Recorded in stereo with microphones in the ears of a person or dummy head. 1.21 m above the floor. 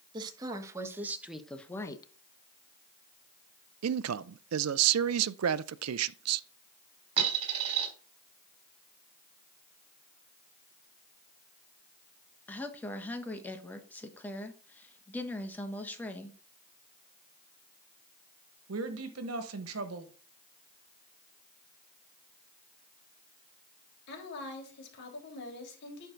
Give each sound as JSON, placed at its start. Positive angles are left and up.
{"t": 0.1, "sound": "a woman speaking", "side_deg": -30, "distance_m": 1.4}
{"t": 3.8, "sound": "a man speaking", "side_deg": -80, "distance_m": 0.5}
{"t": 7.2, "sound": "a dropped coin", "side_deg": -35, "distance_m": 3.5}
{"t": 12.5, "sound": "a woman speaking", "side_deg": 10, "distance_m": 1.2}
{"t": 18.7, "sound": "a woman speaking", "side_deg": -75, "distance_m": 1.5}
{"t": 24.1, "sound": "a woman speaking", "side_deg": 60, "distance_m": 3.0}